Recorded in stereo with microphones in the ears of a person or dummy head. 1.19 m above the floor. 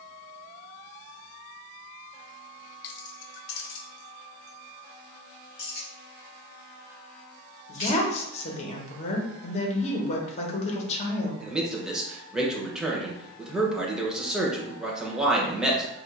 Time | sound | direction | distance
2.8 | keys jangling | 65° left (ahead or behind) | 0.6 m
7.7 | a woman speaking | 35° left (ahead or behind) | 1.4 m
11.4 | a man speaking | centre (ahead or behind) | 1.2 m